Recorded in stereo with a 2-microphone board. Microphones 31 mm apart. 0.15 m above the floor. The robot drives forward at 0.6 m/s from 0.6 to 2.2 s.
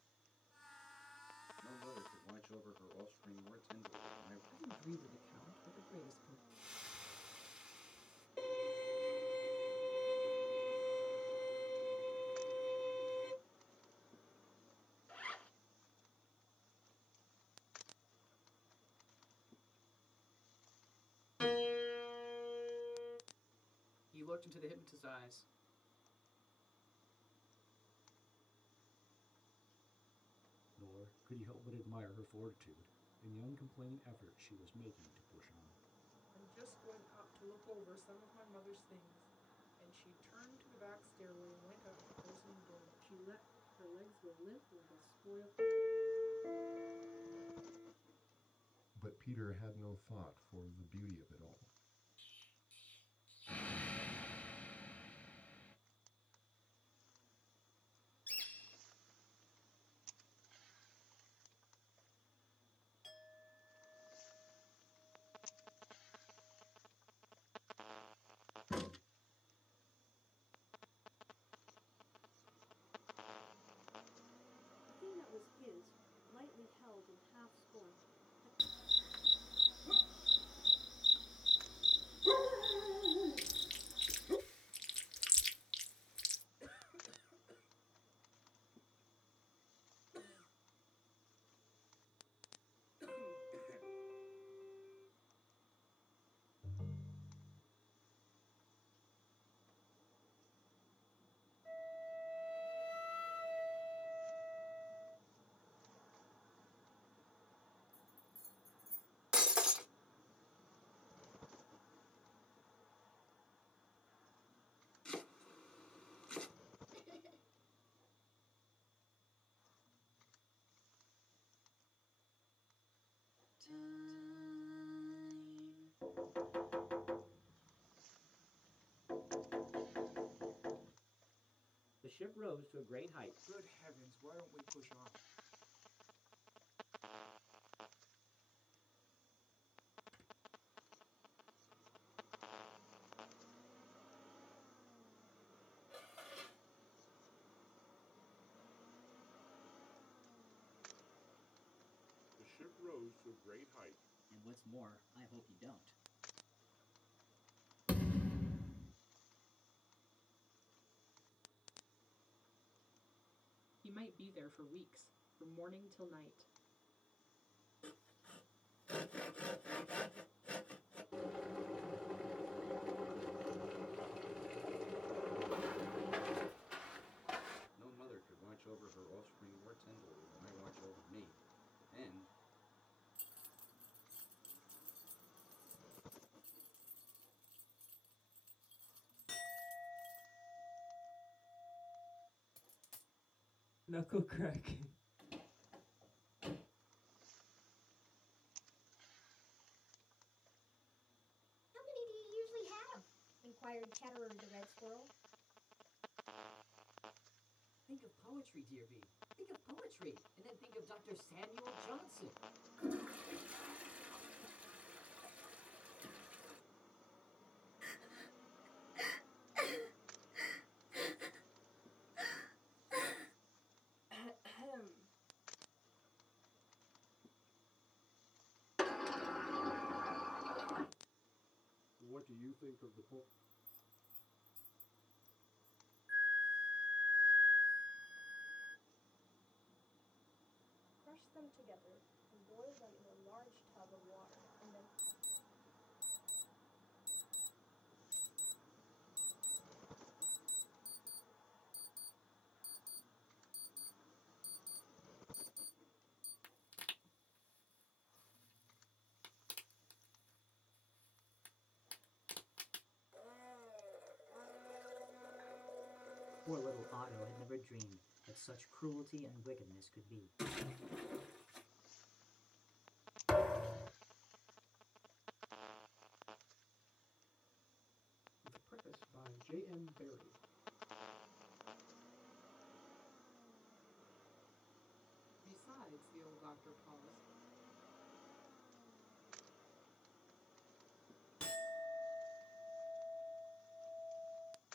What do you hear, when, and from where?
1.6 s a man speaking: 35° left (ahead or behind), 1.4 m
4.5 s a woman speaking: 10° left (ahead or behind), 1.1 m
6.5 s a splash: 20° right (ahead or behind), 0.8 m
8.4 s a violin: 10° left (ahead or behind), 2.0 m
15.1 s a zipper: 50° left (ahead or behind), 0.6 m
21.4 s a piano: 35° left (ahead or behind), 1.4 m
24.1 s a man speaking: 15° left (ahead or behind), 1.2 m
30.8 s a man speaking: 15° right (ahead or behind), 1.4 m
36.3 s a woman speaking: centre (ahead or behind), 3 m
43.0 s a woman speaking: 35° right (ahead or behind), 1.4 m
45.6 s a piano: 75° right (ahead or behind), 0.5 m
49.0 s a man speaking: 5° left (ahead or behind), 1.3 m
52.2 s an explosion: 60° left (ahead or behind), 0.6 m
58.3 s a bird: 75° left (ahead or behind), 0.7 m
63.0 s a clink: 15° right (ahead or behind), 2 m
68.7 s a crack: 10° left (ahead or behind), 0.6 m
74.9 s a woman speaking: 5° left (ahead or behind), 1.4 m
78.6 s a dog barking: 10° right (ahead or behind), 0.9 m
83.4 s chewing: 20° left (ahead or behind), 1.0 m
86.6 s a cough: centre (ahead or behind), 2.5 m
93.1 s a piano: 5° right (ahead or behind), 0.6 m
96.6 s a ringtone: 10° right (ahead or behind), 0.7 m
101.7 s a flute: 10° left (ahead or behind), 1.8 m
107.9 s a bell: 5° left (ahead or behind), 1.2 m
109.3 s breaking glass: 30° right (ahead or behind), 1.0 m
115.0 s chopping: 30° left (ahead or behind), 1.3 m
116.9 s laughter: 15° right (ahead or behind), 2.5 m
123.6 s singing: 15° right (ahead or behind), 1.1 m
126.0 s knocking: 50° left (ahead or behind), 1.3 m
132.0 s a man speaking: 30° right (ahead or behind), 1.5 m
133.5 s a woman speaking: 15° left (ahead or behind), 1.2 m
140.1 s snoring: centre (ahead or behind), 1.7 m
145.9 s dishes clattering: 5° right (ahead or behind), 2.5 m
152.4 s a man speaking: 5° left (ahead or behind), 1.1 m
154.3 s a man speaking: 30° right (ahead or behind), 2 m
157.9 s a thud: 55° left (ahead or behind), 1.3 m
163.8 s a woman speaking: 30° right (ahead or behind), 2 m
167.8 s sawing: 40° left (ahead or behind), 1.1 m
171.1 s boiling: 5° right (ahead or behind), 2.0 m
175.5 s footsteps: 40° right (ahead or behind), 0.9 m; by 177.7 s 10° right (ahead or behind), 1.8 m
177.8 s a man speaking: 35° left (ahead or behind), 1.2 m
183.2 s keys jangling: 35° right (ahead or behind), 1.4 m
189.3 s a clink: 25° left (ahead or behind), 1.0 m
192.6 s a dropped coin: 10° left (ahead or behind), 2.5 m
193.9 s a crack: 30° left (ahead or behind), 0.9 m
195.2 s a door slam: 30° right (ahead or behind), 2.5 m
201.7 s a woman speaking: 30° right (ahead or behind), 2.5 m
207.9 s a man speaking: 20° left (ahead or behind), 1.3 m
212.8 s a toilet flushing: 45° right (ahead or behind), 0.8 m
217.8 s crying: 15° right (ahead or behind), 1.5 m
224.1 s throat clearing: 15° left (ahead or behind), 1.6 m
228.8 s a sliding door: 10° left (ahead or behind), 0.9 m
232.0 s a man speaking: 10° right (ahead or behind), 1.6 m
233.3 s a bell: centre (ahead or behind), 3 m
236.1 s a flute: 45° right (ahead or behind), 2 m
241.0 s a woman speaking: centre (ahead or behind), 3 m
245.0 s an alarm: 20° right (ahead or behind), 2 m
250.8 s an alarm: 20° left (ahead or behind), 2.5 m
256.4 s a pop: 55° left (ahead or behind), 1.0 m
263.1 s a blender: 55° right (ahead or behind), 0.6 m
266.4 s a man speaking: 30° left (ahead or behind), 1.3 m
270.4 s a splash: 5° right (ahead or behind), 1.4 m
273.3 s a thud: 5° left (ahead or behind), 2.0 m
278.4 s a man speaking: 30° left (ahead or behind), 1.4 m
285.4 s a woman speaking: 20° right (ahead or behind), 1.1 m
291.4 s a clink: 30° left (ahead or behind), 1.2 m